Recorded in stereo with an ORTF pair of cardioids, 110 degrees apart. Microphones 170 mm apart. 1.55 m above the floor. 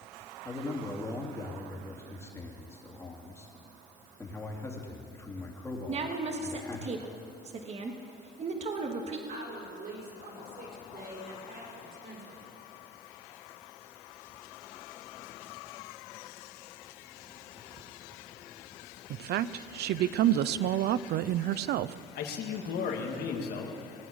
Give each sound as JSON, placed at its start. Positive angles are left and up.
{"t": 0.5, "sound": "a man speaking", "azimuth_deg": 15, "distance_m": 2.5}
{"t": 5.9, "sound": "a woman speaking", "azimuth_deg": -40, "distance_m": 1.6}
{"t": 9.3, "sound": "a woman speaking", "azimuth_deg": -60, "distance_m": 5.5}
{"t": 19.1, "sound": "a woman speaking", "azimuth_deg": -70, "distance_m": 0.5}
{"t": 22.2, "sound": "a man speaking", "azimuth_deg": 65, "distance_m": 2.5}